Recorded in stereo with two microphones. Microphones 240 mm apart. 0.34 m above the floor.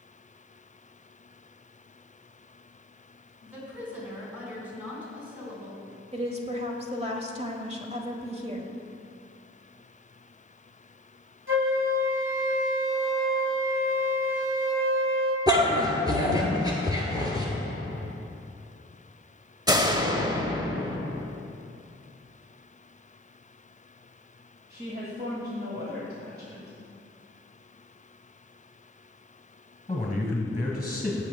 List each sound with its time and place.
3.4 s a woman speaking: 5° right (ahead or behind), 3 m
6.1 s a woman speaking: 25° right (ahead or behind), 1.2 m
11.5 s a flute: 60° right (ahead or behind), 1.5 m
15.5 s a dog barking: 15° right (ahead or behind), 1.9 m
19.7 s a door slam: 15° right (ahead or behind), 0.9 m
24.7 s a woman speaking: 40° right (ahead or behind), 1.6 m
29.9 s a man speaking: 20° left (ahead or behind), 1.6 m